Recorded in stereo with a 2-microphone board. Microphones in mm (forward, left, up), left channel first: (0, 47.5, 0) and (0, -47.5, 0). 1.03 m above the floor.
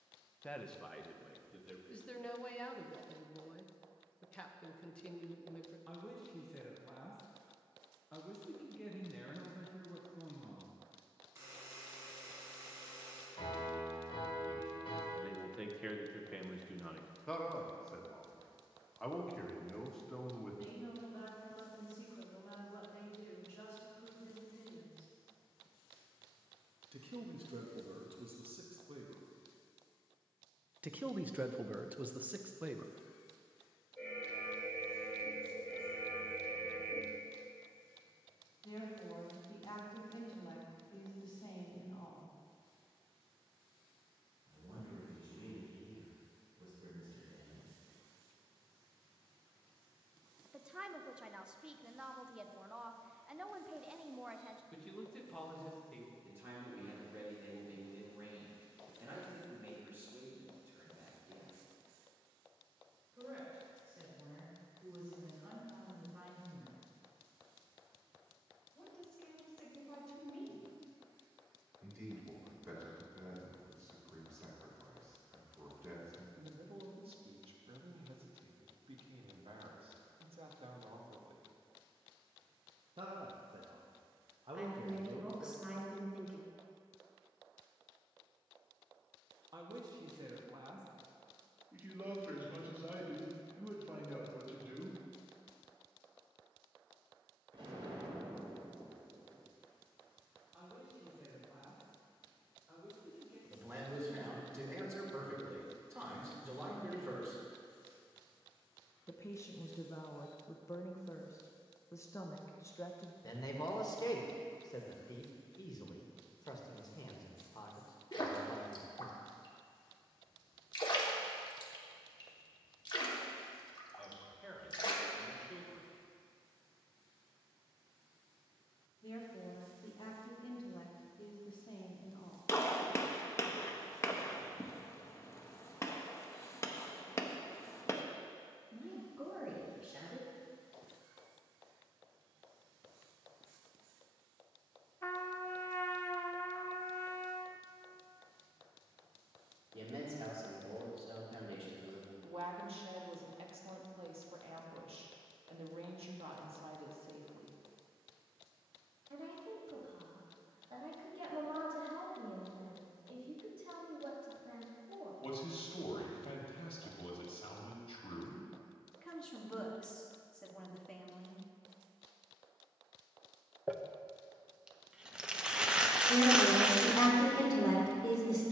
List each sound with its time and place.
0.4 s a man speaking: 15° left (ahead or behind), 0.6 m; by 1.8 s 5° right (ahead or behind), 1.3 m
1.9 s a woman speaking: 10° left (ahead or behind), 0.9 m
5.9 s a man speaking: 5° left (ahead or behind), 1.0 m
11.3 s a buzzer: 30° right (ahead or behind), 3 m
13.4 s a piano: 65° left (ahead or behind), 2 m
15.2 s a man speaking: 10° right (ahead or behind), 0.9 m
17.3 s a man speaking: 5° left (ahead or behind), 1.2 m
20.5 s a woman speaking: 30° left (ahead or behind), 3 m
26.9 s a man speaking: 75° right (ahead or behind), 1.0 m
30.8 s a man speaking: 15° right (ahead or behind), 0.5 m
34.0 s an alarm: 15° left (ahead or behind), 2.5 m
38.6 s a woman speaking: 50° left (ahead or behind), 3 m
44.5 s a man speaking: 65° right (ahead or behind), 3.5 m
50.5 s a woman speaking: 10° right (ahead or behind), 0.5 m
54.7 s a man speaking: 10° left (ahead or behind), 1.5 m
56.2 s a man speaking: 25° right (ahead or behind), 3 m
63.1 s a woman speaking: 25° right (ahead or behind), 3.5 m
68.8 s a woman speaking: 5° left (ahead or behind), 4 m
71.8 s a man speaking: 30° right (ahead or behind), 3.5 m
76.4 s a man speaking: 75° right (ahead or behind), 1.4 m
83.0 s a man speaking: 65° right (ahead or behind), 0.8 m
84.5 s a woman speaking: 10° right (ahead or behind), 3 m
89.5 s a man speaking: 45° right (ahead or behind), 1.4 m
91.7 s a man speaking: 20° right (ahead or behind), 2 m
97.5 s an explosion: 60° right (ahead or behind), 2.5 m
100.5 s a man speaking: 15° right (ahead or behind), 3.5 m
103.5 s a man speaking: 30° right (ahead or behind), 3.5 m
109.1 s a woman speaking: 30° left (ahead or behind), 0.8 m
113.2 s a man speaking: 40° left (ahead or behind), 1.1 m
118.1 s a splash: 50° left (ahead or behind), 1.1 m
124.0 s a man speaking: 10° right (ahead or behind), 2 m
129.0 s a woman speaking: 55° left (ahead or behind), 1.2 m
132.5 s a gunshot: 30° left (ahead or behind), 0.7 m
138.7 s a woman speaking: 10° right (ahead or behind), 3 m
145.0 s a trumpet: 25° left (ahead or behind), 0.6 m
149.7 s a man speaking: 80° right, 2.5 m
152.2 s a woman speaking: 80° right, 1.5 m
159.1 s a woman speaking: 65° right (ahead or behind), 2 m
165.2 s a man speaking: 70° left (ahead or behind), 1.8 m
169.0 s a woman speaking: 10° left (ahead or behind), 1.6 m
173.7 s crumpling: 10° right (ahead or behind), 0.6 m
176.1 s a woman speaking: 40° left (ahead or behind), 2.5 m